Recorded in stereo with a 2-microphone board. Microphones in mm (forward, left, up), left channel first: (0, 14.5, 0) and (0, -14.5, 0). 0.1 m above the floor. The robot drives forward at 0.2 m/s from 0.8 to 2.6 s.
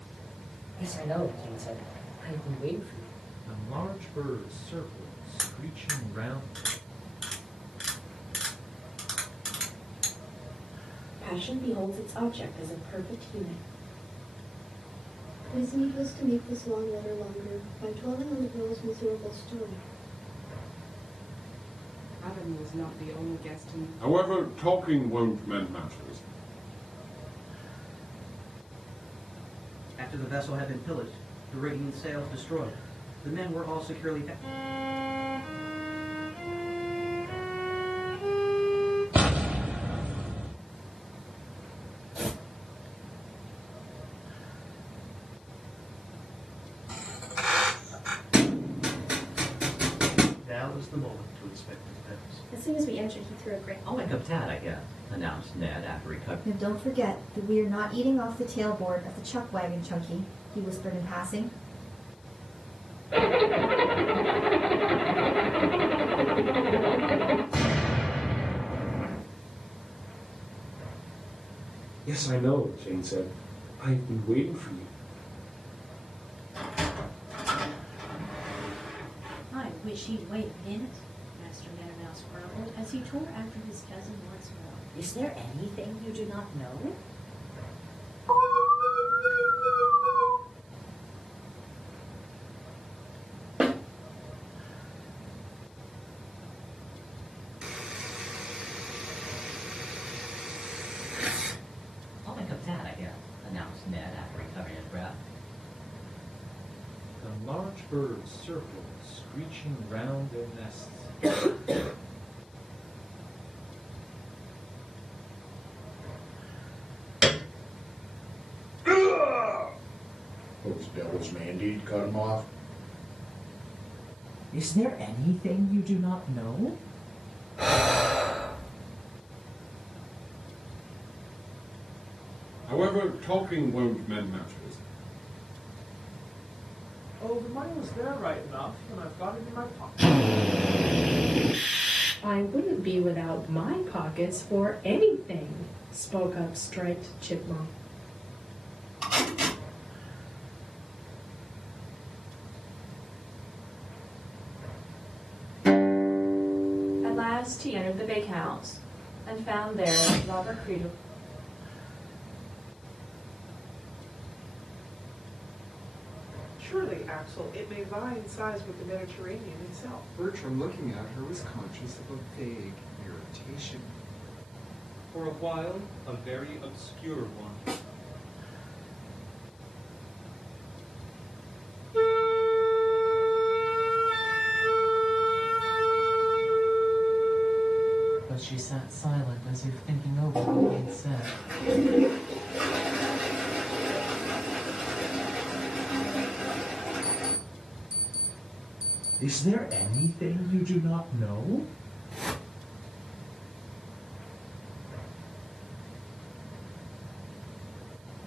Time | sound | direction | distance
0.8 | a man speaking | centre (ahead or behind) | 2 m
3.5 | a man speaking | 30° right (ahead or behind) | 1.2 m
5.4 | cutlery clinking | 15° left (ahead or behind) | 0.8 m
11.1 | a woman speaking | 25° left (ahead or behind) | 1.4 m
15.5 | a woman speaking | 30° left (ahead or behind) | 1.5 m
22.2 | a woman speaking | 5° right (ahead or behind) | 1.1 m
24.0 | a man speaking | 25° left (ahead or behind) | 1.5 m
30.0 | a man speaking | 25° right (ahead or behind) | 1.1 m
34.4 | a violin | 30° left (ahead or behind) | 1.1 m
39.1 | an explosion | 70° right (ahead or behind) | 0.5 m
42.1 | tearing paper | centre (ahead or behind) | 1.8 m
46.9 | a squeak | 35° right (ahead or behind) | 1.5 m
48.3 | a thud | 35° right (ahead or behind) | 0.5 m
50.4 | a man speaking | 20° left (ahead or behind) | 1.6 m
52.5 | a woman speaking | 15° left (ahead or behind) | 1.6 m
53.9 | a man speaking | 20° right (ahead or behind) | 1.1 m
56.5 | a woman speaking | 10° right (ahead or behind) | 1.4 m
63.1 | a zipper | 10° right (ahead or behind) | 0.7 m
67.5 | an explosion | centre (ahead or behind) | 1.9 m
72.1 | a man speaking | 15° left (ahead or behind) | 1.4 m
76.5 | a sliding door | 15° right (ahead or behind) | 2 m
79.5 | a woman speaking | 35° right (ahead or behind) | 2 m
84.9 | a man speaking | 5° left (ahead or behind) | 1.6 m
88.3 | an alarm | 20° left (ahead or behind) | 1.2 m
93.6 | a snare drum | 40° right (ahead or behind) | 1.2 m
97.6 | a buzzer | 35° right (ahead or behind) | 0.6 m
102.2 | a man speaking | 25° left (ahead or behind) | 1.9 m
107.2 | a man speaking | 30° left (ahead or behind) | 1.4 m
111.2 | a cough | 10° left (ahead or behind) | 1.8 m
117.2 | a piano | 15° right (ahead or behind) | 1.0 m
118.8 | a scream | 15° left (ahead or behind) | 1.6 m
120.6 | a man speaking | 15° right (ahead or behind) | 1.8 m
124.5 | a man speaking | 5° right (ahead or behind) | 1.8 m
127.6 | breathing | 15° right (ahead or behind) | 0.5 m
132.7 | a man speaking | 5° left (ahead or behind) | 1.5 m
137.2 | a woman speaking | 15° left (ahead or behind) | 1.2 m
140.0 | a drill | 20° right (ahead or behind) | 1.2 m
142.2 | a woman speaking | 5° right (ahead or behind) | 1.5 m
149.0 | tape being pulled | 20° right (ahead or behind) | 2 m
155.7 | a guitar | 30° right (ahead or behind) | 1.7 m
157.0 | a woman speaking | 20° right (ahead or behind) | 1.7 m
159.9 | a thud | 15° left (ahead or behind) | 0.7 m
166.6 | a woman speaking | 15° right (ahead or behind) | 1.4 m
170.2 | a woman speaking | 15° right (ahead or behind) | 1.6 m
175.1 | a man speaking | 30° right (ahead or behind) | 1.5 m
177.7 | a snare drum | 10° left (ahead or behind) | 1.0 m
181.9 | a flute | centre (ahead or behind) | 1.9 m
188.3 | a woman speaking | 5° left (ahead or behind) | 2 m
190.3 | a toilet flushing | 45° right (ahead or behind) | 0.9 m
197.0 | an alarm | 35° right (ahead or behind) | 1.5 m
199.2 | a man speaking | 30° right (ahead or behind) | 1.3 m
202.1 | a whoosh | 20° left (ahead or behind) | 0.7 m